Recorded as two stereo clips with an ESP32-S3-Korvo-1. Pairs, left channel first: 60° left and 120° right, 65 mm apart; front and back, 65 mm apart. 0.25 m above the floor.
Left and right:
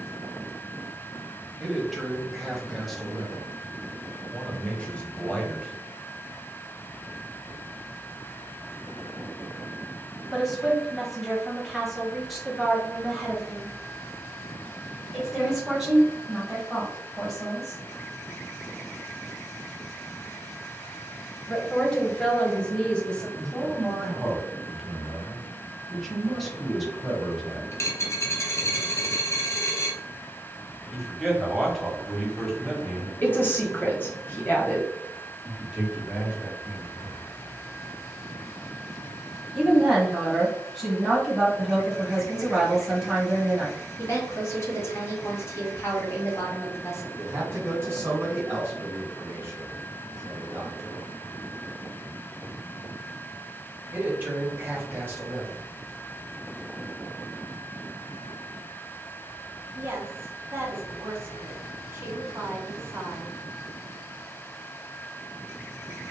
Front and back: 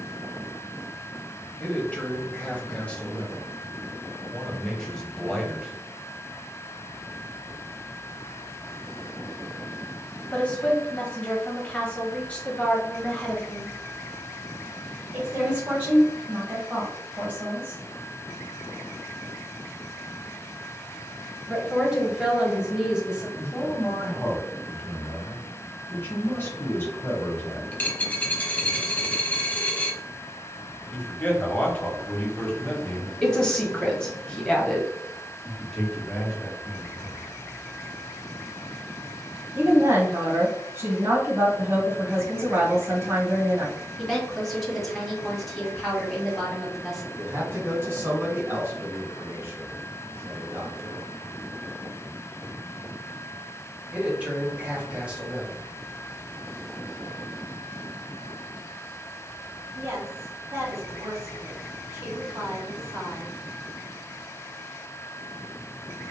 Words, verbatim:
It had turned half past eleven. One of nature's blighters. But a swift messenger from the castle reached the guardroom ahead of him. It's their misfortune, not their fault, poor souls. But Thornton fell on his knees beside him. With all my heart, returned Mother, but you must be as clever as I am. You forget how I talked when you first met me. It's a secret, he added. You can take your badge back from me. Even then, however, she did not give up the hope of her husband's arrival sometime during the night. He bent closer to the tiny quantity of powder in the bottom of the vessel. You'll have to go to somebody else for the information, said the doctor. It had turned half past eleven. Yes, that is the worst of it, she replied with a sigh.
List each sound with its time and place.
1.6 s a man speaking: 30° right, 1.0 m
4.3 s a man speaking: 60° left, 0.9 m
10.3 s a woman speaking: 35° right, 1.2 m
15.1 s a woman speaking: 155° left, 1.3 m
21.5 s a woman speaking: 115° left, 1.1 m
23.4 s a man speaking: 25° right, 1.1 m
27.7 s a dropped coin: 60° left, 0.7 m
30.9 s a man speaking: 20° right, 1.1 m
33.2 s a woman speaking: 65° left, 1.0 m
35.4 s a man speaking: 70° right, 1.2 m
39.5 s a woman speaking: 155° left, 1.5 m
44.0 s a woman speaking: 85° left, 1.8 m
47.2 s a man speaking: 150° right, 1.9 m
53.9 s a man speaking: 130° right, 1.4 m
59.8 s a woman speaking: 165° right, 1.9 m